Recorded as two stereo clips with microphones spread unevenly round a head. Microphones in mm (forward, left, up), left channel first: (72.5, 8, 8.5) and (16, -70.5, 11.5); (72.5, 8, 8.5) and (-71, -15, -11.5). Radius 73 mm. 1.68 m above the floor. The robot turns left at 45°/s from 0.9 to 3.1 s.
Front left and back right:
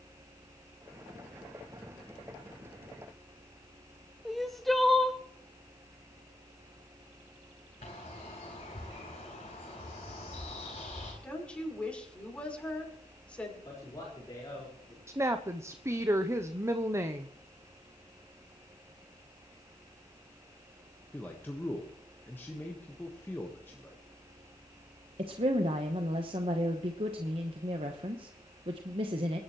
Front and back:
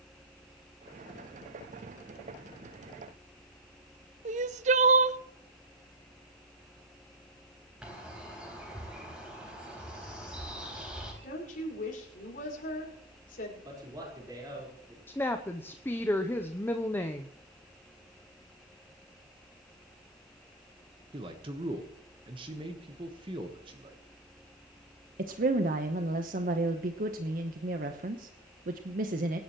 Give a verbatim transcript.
Please don't. Don't you wish you was her? Said, but to what did they owe? Snap and Speed are his middle name. He liked to rule, and she made people feel that she liked it. It's ruined I am unless somebody will be good to me and give me a reference, which Missus In It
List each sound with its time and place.
4.2 s crying: 145° left, 0.5 m
7.8 s a bird: 105° left, 4 m
11.2 s a woman speaking: 25° right, 5.5 m
13.7 s a man speaking: 120° left, 4.5 m
15.1 s a woman speaking: 65° right, 0.8 m
21.1 s a man speaking: 130° left, 1.2 m
25.2 s a woman speaking: 145° right, 1.0 m